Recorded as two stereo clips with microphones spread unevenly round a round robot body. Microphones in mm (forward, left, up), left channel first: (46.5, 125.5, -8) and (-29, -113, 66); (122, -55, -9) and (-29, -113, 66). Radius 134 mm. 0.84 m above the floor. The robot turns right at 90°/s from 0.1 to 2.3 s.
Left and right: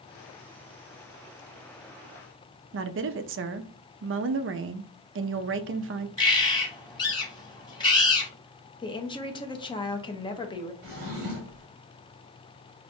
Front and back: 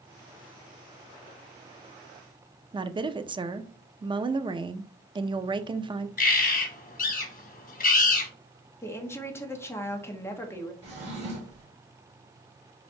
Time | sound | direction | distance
2.7 | a woman speaking | 75° right | 0.5 m
6.2 | a bird | 5° left | 1.4 m
8.8 | a woman speaking | 40° left | 0.8 m
10.8 | a drawer | 155° right | 2.5 m